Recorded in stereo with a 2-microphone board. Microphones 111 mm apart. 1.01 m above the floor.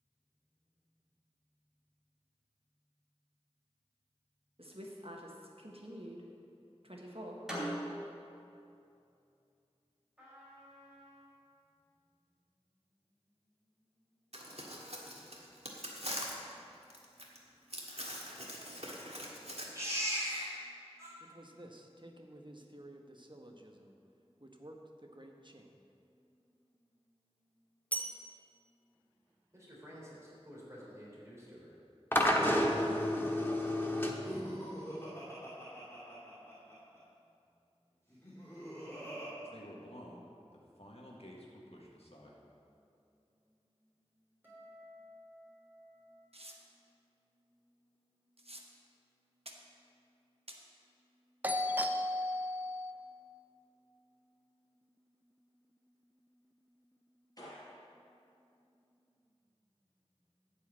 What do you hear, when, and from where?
4.6 s a woman speaking: 60° right (ahead or behind), 1.5 m
7.5 s a snare drum: 5° right (ahead or behind), 3 m
10.2 s a trumpet: 15° right (ahead or behind), 4.5 m
14.3 s crumpling: 70° right (ahead or behind), 1.6 m
19.8 s a baby crying: 25° right (ahead or behind), 3 m
21.2 s a man speaking: 45° right (ahead or behind), 1.0 m
27.9 s a bell: 15° left (ahead or behind), 0.7 m
29.5 s a man speaking: 25° right (ahead or behind), 3.5 m
32.1 s a drill: 20° left (ahead or behind), 1.0 m
34.2 s laughter: 15° left (ahead or behind), 2.5 m
39.4 s a man speaking: 65° left (ahead or behind), 1.7 m
44.4 s a guitar: 20° right (ahead or behind), 3 m
46.3 s tearing paper: 65° right (ahead or behind), 1.0 m
51.4 s a doorbell: 15° right (ahead or behind), 0.6 m
57.4 s a gunshot: 35° left (ahead or behind), 3.5 m